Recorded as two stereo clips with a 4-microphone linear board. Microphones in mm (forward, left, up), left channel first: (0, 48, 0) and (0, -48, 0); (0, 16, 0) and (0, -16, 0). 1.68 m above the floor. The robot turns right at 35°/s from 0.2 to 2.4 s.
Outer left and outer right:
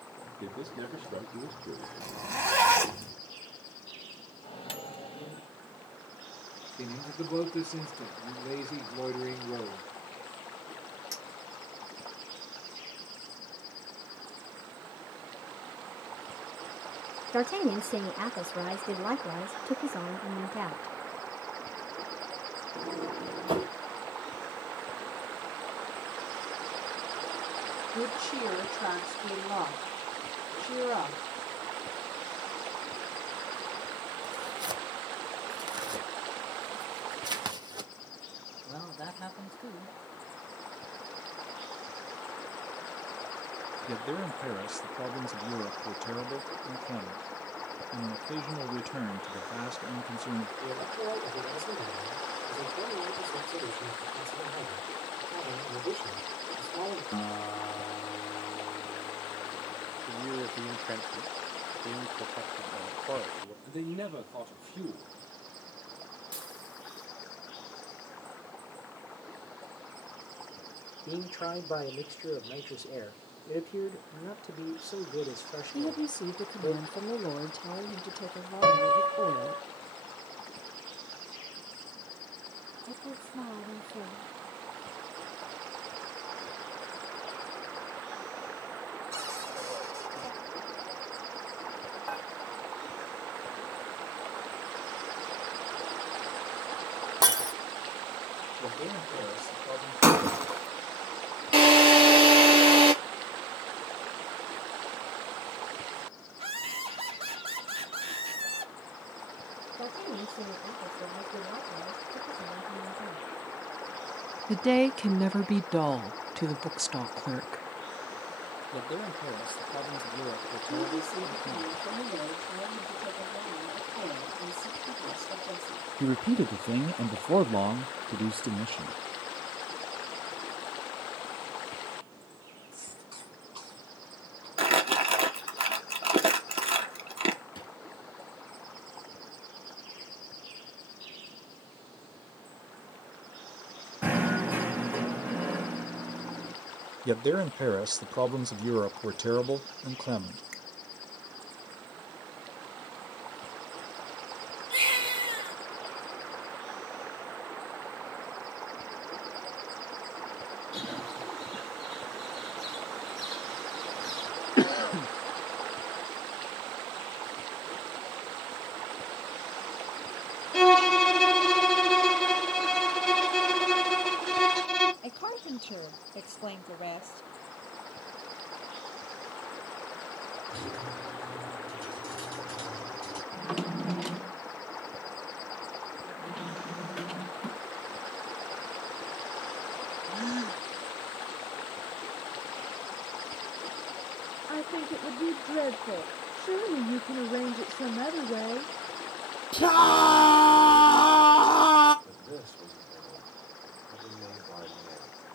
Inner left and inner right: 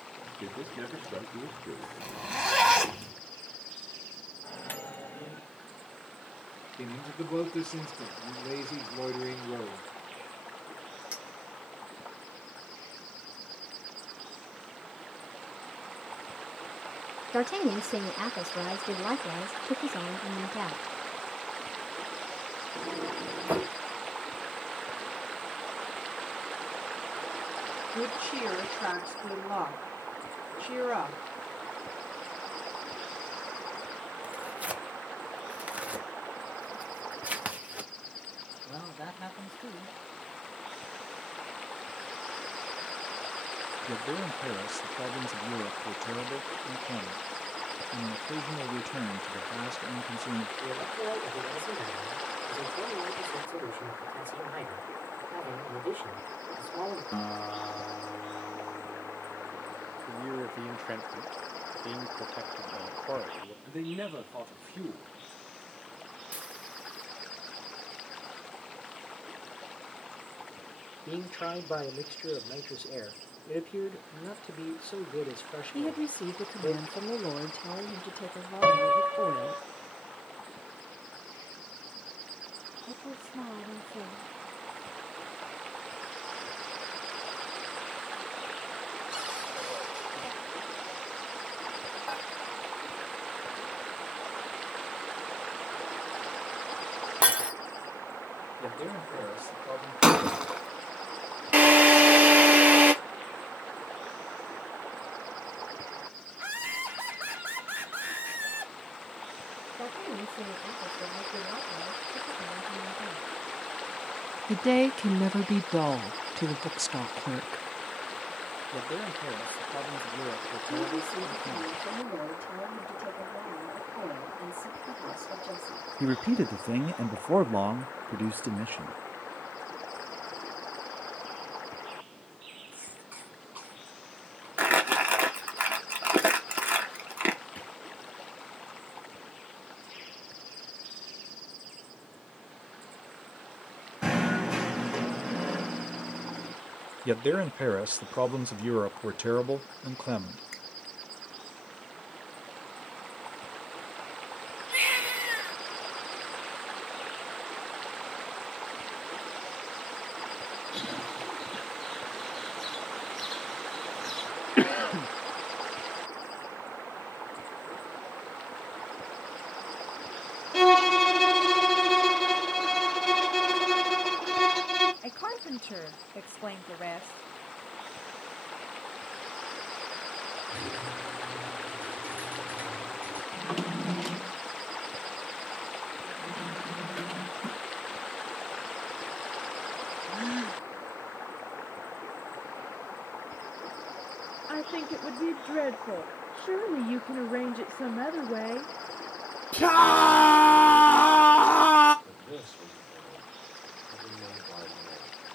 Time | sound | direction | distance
0.4 | a man speaking | 130° right | 1.2 m
2.0 | a zipper | 35° right (ahead or behind) | 2.5 m
4.4 | a microwave | 75° left (ahead or behind) | 1.1 m
6.8 | a man speaking | 15° left (ahead or behind) | 2 m
11.1 | a clink | 35° right (ahead or behind) | 2.5 m
17.3 | a woman speaking | 20° right (ahead or behind) | 1.3 m
22.8 | a sliding door | 60° right (ahead or behind) | 4.5 m
27.9 | a woman speaking | 55° right (ahead or behind) | 2.5 m
34.2 | tearing paper | 45° right (ahead or behind) | 1.0 m
38.7 | a man speaking | 15° left (ahead or behind) | 1.7 m
43.9 | a man speaking | 5° right (ahead or behind) | 0.5 m
50.6 | a man speaking | 90° right | 4.5 m
57.1 | a guitar | 50° left (ahead or behind) | 0.5 m
60.1 | a man speaking | 15° right (ahead or behind) | 0.6 m
63.6 | a man speaking | 70° right (ahead or behind) | 2.0 m
66.3 | dishes clattering | 50° right (ahead or behind) | 1.9 m
71.1 | a man speaking | 35° left (ahead or behind) | 1.8 m
75.7 | a woman speaking | 50° left (ahead or behind) | 0.8 m
78.6 | a piano | 55° right (ahead or behind) | 1.5 m
82.9 | a woman speaking | 15° right (ahead or behind) | 1.4 m
89.1 | a cupboard door | 30° right (ahead or behind) | 2.5 m
92.1 | dishes clattering | centre (ahead or behind) | 1.3 m
97.2 | breaking glass | 40° right (ahead or behind) | 1.6 m
98.6 | a man speaking | 85° right | 3 m
100.0 | breaking glass | 30° right (ahead or behind) | 1.3 m
101.5 | a drill | 70° right (ahead or behind) | 2.5 m
106.4 | laughter | 85° right | 1.4 m
109.8 | a woman speaking | 75° right (ahead or behind) | 2 m
114.5 | a woman speaking | centre (ahead or behind) | 0.6 m
118.7 | a man speaking | 60° left (ahead or behind) | 0.9 m
120.7 | a woman speaking | 85° right | 3.5 m
126.0 | a man speaking | 65° right (ahead or behind) | 0.6 m
132.7 | a cough | 65° right (ahead or behind) | 3 m
134.6 | crumpling | 80° right | 1.5 m
137.6 | a drawer | 50° left (ahead or behind) | 1.6 m
144.0 | knocking | 20° right (ahead or behind) | 1.0 m
147.1 | a man speaking | 45° right (ahead or behind) | 0.7 m
150.5 | a finger snap | 5° right (ahead or behind) | 2.5 m
154.7 | a baby crying | 60° right (ahead or behind) | 4 m
160.7 | a bird | 5° left (ahead or behind) | 2 m
164.6 | a cough | 45° left (ahead or behind) | 0.6 m
170.5 | a violin | 5° left (ahead or behind) | 0.6 m
175.0 | a woman speaking | 75° left (ahead or behind) | 0.6 m
180.5 | a squeak | 60° right (ahead or behind) | 4 m
183.3 | a drawer | 5° right (ahead or behind) | 0.8 m
190.1 | a gasp | 40° right (ahead or behind) | 1.0 m
194.5 | a woman speaking | 40° left (ahead or behind) | 0.5 m
199.5 | a scream | 60° left (ahead or behind) | 0.7 m
202.1 | a man speaking | 20° right (ahead or behind) | 2 m